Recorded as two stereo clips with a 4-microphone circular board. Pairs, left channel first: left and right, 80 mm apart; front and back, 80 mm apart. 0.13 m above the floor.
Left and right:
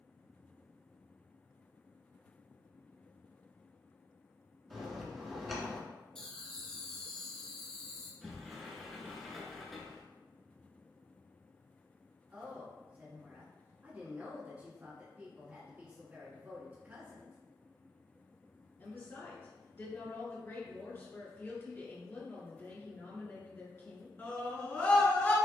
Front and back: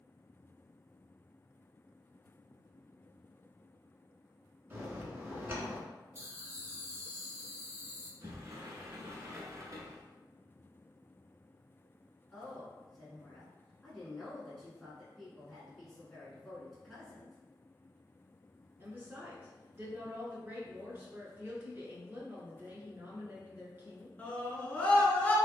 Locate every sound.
4.7 s a bell: straight behind, 1.4 m
6.2 s laughter: 165° left, 1.3 m
8.2 s a sliding door: straight behind, 0.8 m
12.3 s a woman speaking: 80° right, 1.3 m
18.8 s a woman speaking: 130° left, 1.5 m
24.2 s a scream: 50° left, 1.3 m